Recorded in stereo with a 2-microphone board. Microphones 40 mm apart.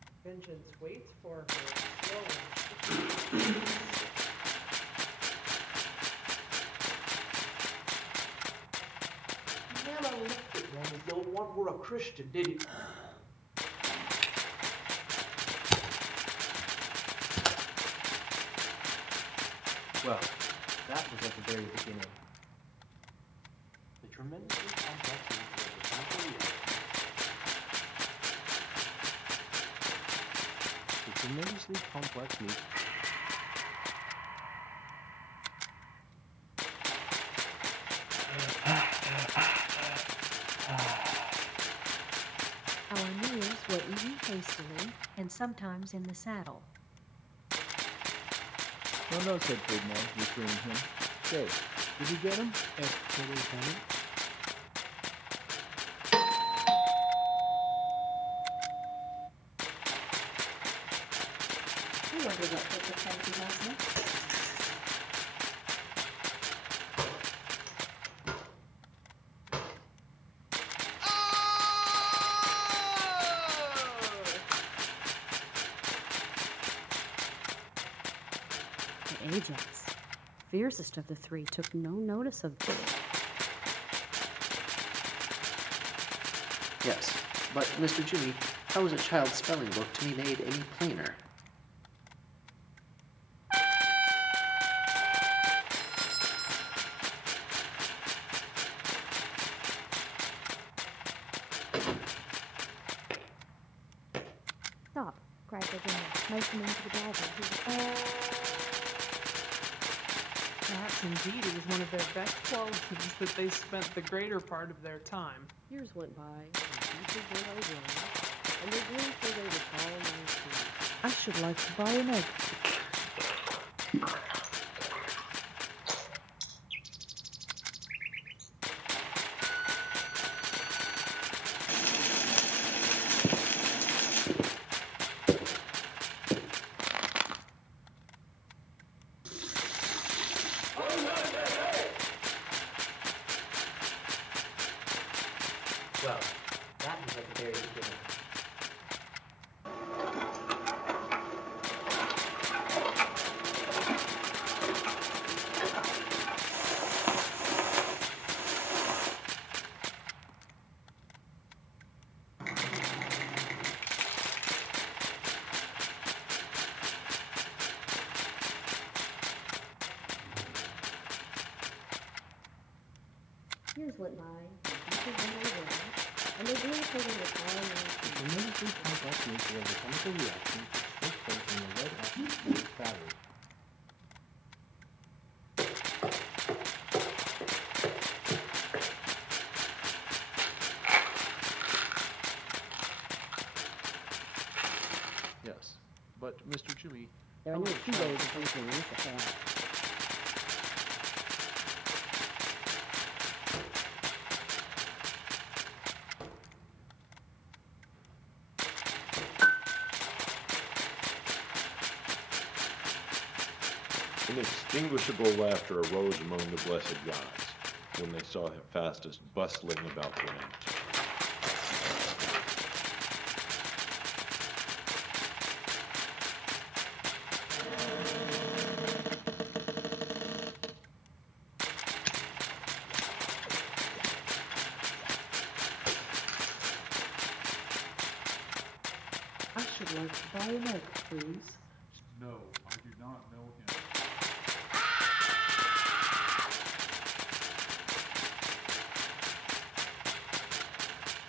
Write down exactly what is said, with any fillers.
Vengeance waits for her slowly. Nella looked at one as though one were a Christian, did he? Well, that was at the very beginning. The tremendously complex nature of the social reality. The tremendously complex nature. Our meals were eaten hastily and sometimes in the saddle. No, no, said Ferdinand, restraining him. Stay. Did you get him? Asked the lieutenant. I wonder what Butler fancies us next. But Ajax, fiercest of the three, took no notice of them. Yes, but Mister Jimmy, how is a child's spelling book to be made any plainer? Stop, cried Virginia, motioning to the driver, who was... Perhaps indeed it was one of their best qualities that they spent the greater part of their time. Years went by, and beeches went overgrown, and they grew till they were tall young trees. I should like to buy an egg. Well, that was at the very beginning. Years went by, and beeches went overgrown, and they grew till they were tall young trees. The tremendously complex nature of the chemical reactions which take place in the lead acid storage battery. Yes, but Mister Jimmy... There are only two ways of making use of air. Inextinguishable laughter arose among the blessed gods when they saw Hephaestus bustling about the ring. I should like to buy an egg, please. No, I do not know him.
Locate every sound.
0.2 s a woman speaking: 70° right (ahead or behind), 5 m
2.9 s throat clearing: 65° right (ahead or behind), 4 m
9.7 s a woman speaking: 15° left (ahead or behind), 5 m
12.6 s a gasp: 35° right (ahead or behind), 3.5 m
14.2 s a camera shutter: 10° left (ahead or behind), 3 m
20.0 s a man speaking: 65° right (ahead or behind), 3 m
24.0 s a man speaking: 45° left (ahead or behind), 4.5 m
31.1 s a man speaking: 30° right (ahead or behind), 0.7 m
32.7 s breathing: 60° right (ahead or behind), 6 m
38.2 s breathing: 80° right, 0.7 m
42.9 s a woman speaking: 15° left (ahead or behind), 1.4 m
49.1 s a man speaking: 40° right (ahead or behind), 0.6 m
52.0 s a man speaking: 45° right (ahead or behind), 0.8 m
56.1 s a doorbell: 25° right (ahead or behind), 0.7 m
62.1 s a woman speaking: 55° right (ahead or behind), 4.5 m
64.0 s a dropped coin: 80° right, 6 m
67.0 s a door slam: 30° right (ahead or behind), 5 m
71.0 s a scream: 10° right (ahead or behind), 1.8 m
74.5 s tapping: 25° right (ahead or behind), 1.2 m
79.1 s a woman speaking: 65° right (ahead or behind), 0.8 m
82.7 s a snare drum: 70° right (ahead or behind), 8 m
86.8 s a man speaking: 10° left (ahead or behind), 2.5 m
93.5 s a trumpet: 40° right (ahead or behind), 0.5 m
95.7 s a doorbell: 15° right (ahead or behind), 4.5 m
101.7 s a thud: 25° right (ahead or behind), 3 m
103.1 s a clap: 35° right (ahead or behind), 4.5 m
105.0 s a woman speaking: 15° right (ahead or behind), 0.5 m
107.7 s a guitar: 45° right (ahead or behind), 9.5 m
110.7 s a woman speaking: 70° left (ahead or behind), 1.5 m
115.7 s a woman speaking: 45° right (ahead or behind), 0.8 m
121.0 s a woman speaking: 55° right (ahead or behind), 0.6 m
122.6 s a gasp: 15° right (ahead or behind), 9 m
126.7 s a bird: 15° right (ahead or behind), 1.1 m
129.4 s a violin: 20° right (ahead or behind), 8 m
131.7 s frying: 55° left (ahead or behind), 2 m
133.2 s footsteps: 40° left (ahead or behind), 1.9 m; by 136.4 s 10° left (ahead or behind), 3.5 m
136.8 s a pop: 35° right (ahead or behind), 1.2 m
139.2 s a running tap: 30° right (ahead or behind), 1.7 m
140.7 s a shout: 45° right (ahead or behind), 4.5 m
146.0 s a man speaking: 20° left (ahead or behind), 5.5 m
149.7 s dishes clattering: 15° left (ahead or behind), 1.6 m
156.5 s a whoosh: 70° right (ahead or behind), 3.5 m
162.4 s typing on a keyboard: 5° left (ahead or behind), 7 m
163.8 s a rattle: 60° left (ahead or behind), 2.5 m
170.0 s a whoosh: 45° right (ahead or behind), 4.5 m
173.8 s a woman speaking: 60° left (ahead or behind), 2 m
178.0 s a man speaking: 45° right (ahead or behind), 2 m
182.2 s a whoosh: 10° right (ahead or behind), 1.1 m
185.6 s hammering: 65° right (ahead or behind), 4.5 m
190.4 s a dropped coin: 40° right (ahead or behind), 1.3 m
195.4 s a man speaking: 35° right (ahead or behind), 1.4 m
197.4 s a woman speaking: 55° right (ahead or behind), 0.6 m
203.5 s a thud: 30° right (ahead or behind), 4.5 m
209.4 s a piano: 30° left (ahead or behind), 0.5 m
214.3 s a man speaking: centre (ahead or behind), 2 m
219.8 s a rattle: 10° right (ahead or behind), 4 m
221.4 s tearing paper: 15° right (ahead or behind), 3 m
227.5 s a cupboard door: 75° left (ahead or behind), 1.5 m
232.1 s scissors: 35° left (ahead or behind), 1.2 m
235.9 s a dropped coin: 45° right (ahead or behind), 3 m
239.6 s a woman speaking: 40° left (ahead or behind), 3 m
242.1 s a man speaking: 25° right (ahead or behind), 4 m
244.7 s a scream: 25° right (ahead or behind), 3 m